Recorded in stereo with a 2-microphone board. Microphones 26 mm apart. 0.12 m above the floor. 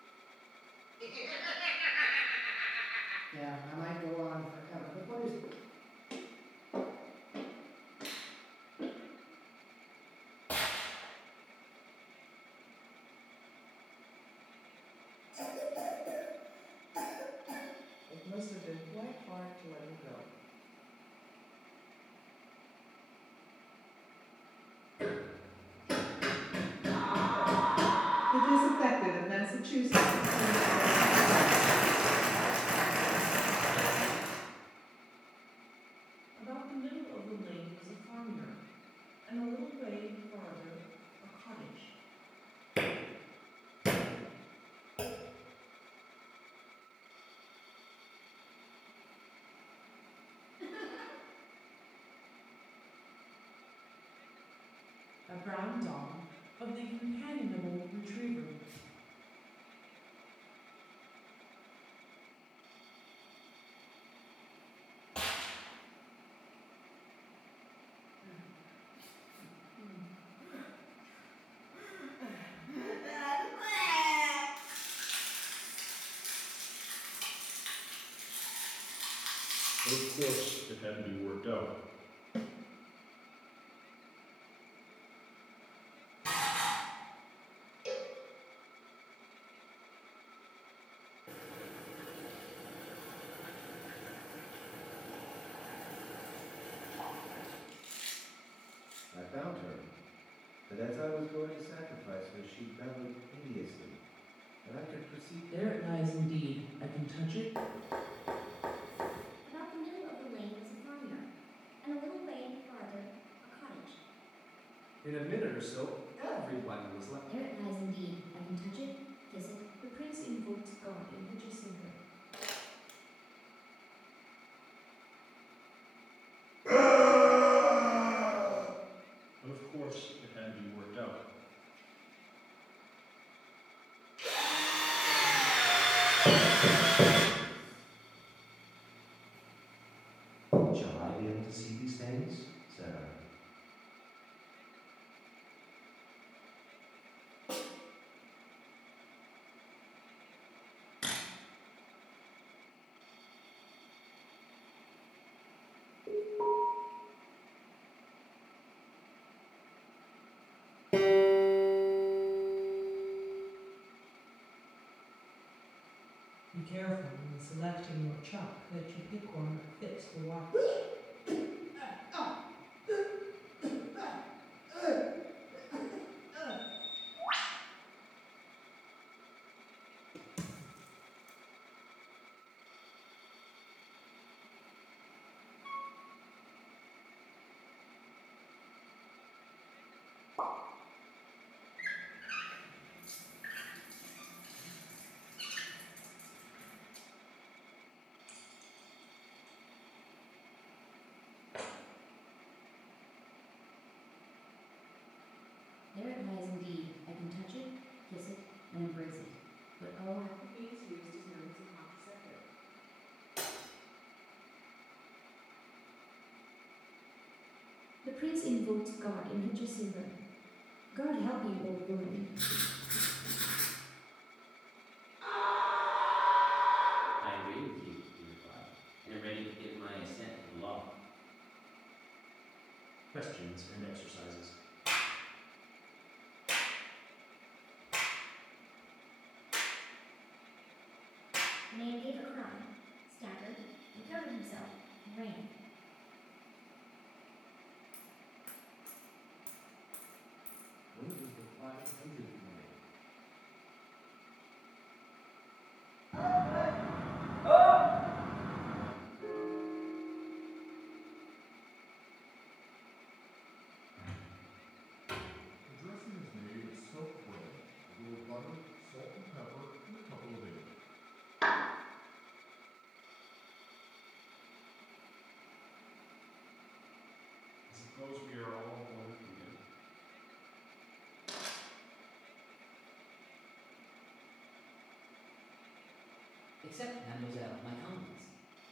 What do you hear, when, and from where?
1.0 s laughter: 15° left (ahead or behind), 2.0 m
3.3 s a man speaking: 25° left (ahead or behind), 1.2 m
5.4 s footsteps: 45° left (ahead or behind), 0.6 m; by 8.9 s 30° left (ahead or behind), 2.5 m
8.1 s a finger snap: 10° right (ahead or behind), 1.1 m
10.5 s a gunshot: 75° left (ahead or behind), 0.7 m
15.3 s a cough: 30° right (ahead or behind), 1.4 m
18.1 s a woman speaking: 5° right (ahead or behind), 1.3 m
25.0 s hammering: 10° right (ahead or behind), 0.8 m
26.9 s a scream: 5° right (ahead or behind), 1.6 m
28.3 s a woman speaking: 25° left (ahead or behind), 2.0 m
29.9 s crumpling: 35° right (ahead or behind), 1.4 m
36.4 s a woman speaking: 20° left (ahead or behind), 1.9 m
42.8 s a clap: 5° right (ahead or behind), 1.7 m
45.0 s a clunk: 45° left (ahead or behind), 0.6 m
50.6 s laughter: 20° left (ahead or behind), 1.3 m
55.3 s a woman speaking: 5° right (ahead or behind), 2.0 m
58.7 s tearing paper: 30° left (ahead or behind), 2.0 m
65.2 s a gunshot: 40° left (ahead or behind), 0.7 m
68.2 s crying: 50° left (ahead or behind), 1.0 m
74.6 s a crack: 5° right (ahead or behind), 1.8 m
79.8 s a man speaking: 25° left (ahead or behind), 1.1 m
82.3 s a snare drum: 35° left (ahead or behind), 0.7 m
86.2 s dishes clattering: 45° left (ahead or behind), 1.3 m
87.8 s a cowbell: 25° right (ahead or behind), 1.3 m
91.3 s boiling: 45° left (ahead or behind), 1.5 m
97.7 s chewing: 25° left (ahead or behind), 0.7 m
99.1 s a man speaking: 5° right (ahead or behind), 1.1 m
105.5 s a woman speaking: 15° left (ahead or behind), 1.3 m
107.5 s dripping: 20° right (ahead or behind), 1.0 m
109.5 s a woman speaking: 5° right (ahead or behind), 1.1 m
115.0 s a man speaking: centre (ahead or behind), 1.1 m
117.3 s a woman speaking: 15° left (ahead or behind), 1.1 m
119.8 s a woman speaking: 15° left (ahead or behind), 1.6 m
122.3 s crumpling: 45° left (ahead or behind), 0.6 m
126.7 s a shout: 35° left (ahead or behind), 1.7 m
129.4 s a man speaking: 15° left (ahead or behind), 1.1 m
134.2 s a drill: 5° right (ahead or behind), 1.7 m
136.2 s knocking: 35° left (ahead or behind), 1.8 m
140.7 s a man speaking: 25° left (ahead or behind), 1.7 m
147.5 s a snare drum: 45° left (ahead or behind), 1.7 m
151.0 s a camera shutter: 25° left (ahead or behind), 0.9 m
156.1 s an alarm: 35° left (ahead or behind), 1.5 m
160.9 s a guitar: 55° left (ahead or behind), 0.5 m
166.5 s a woman speaking: 15° left (ahead or behind), 1.9 m
170.5 s a shout: 20° right (ahead or behind), 1.6 m
176.5 s a bird: 50° left (ahead or behind), 0.6 m
180.2 s a crack: 15° left (ahead or behind), 0.8 m
185.6 s a flute: 40° left (ahead or behind), 0.5 m
190.4 s a pop: 5° left (ahead or behind), 0.9 m
191.8 s a squeak: 50° left (ahead or behind), 0.6 m
198.3 s keys jangling: centre (ahead or behind), 1.3 m
205.9 s a woman speaking: 10° right (ahead or behind), 1.6 m
210.4 s a woman speaking: 30° left (ahead or behind), 1.7 m
213.4 s breaking glass: 5° left (ahead or behind), 1.8 m
218.0 s a woman speaking: 25° left (ahead or behind), 1.2 m
222.4 s writing: 40° left (ahead or behind), 0.6 m
225.2 s a scream: 5° left (ahead or behind), 1.8 m
227.2 s a man speaking: 20° left (ahead or behind), 1.6 m
233.1 s a man speaking: centre (ahead or behind), 2.0 m
234.8 s a crack: 10° left (ahead or behind), 2.0 m
241.7 s a woman speaking: 15° right (ahead or behind), 1.4 m
247.9 s a dropped coin: 25° left (ahead or behind), 0.8 m
250.9 s a man speaking: 5° right (ahead or behind), 1.1 m
256.1 s a shout: 20° right (ahead or behind), 1.3 m
259.2 s a piano: 5° left (ahead or behind), 0.8 m
264.0 s a cupboard door: 25° left (ahead or behind), 1.4 m
265.7 s a man speaking: 20° right (ahead or behind), 1.3 m
271.4 s a clap: 5° left (ahead or behind), 1.0 m
277.7 s a man speaking: 25° right (ahead or behind), 1.4 m
281.3 s crushing: 10° right (ahead or behind), 0.9 m
286.6 s a man speaking: 30° left (ahead or behind), 1.6 m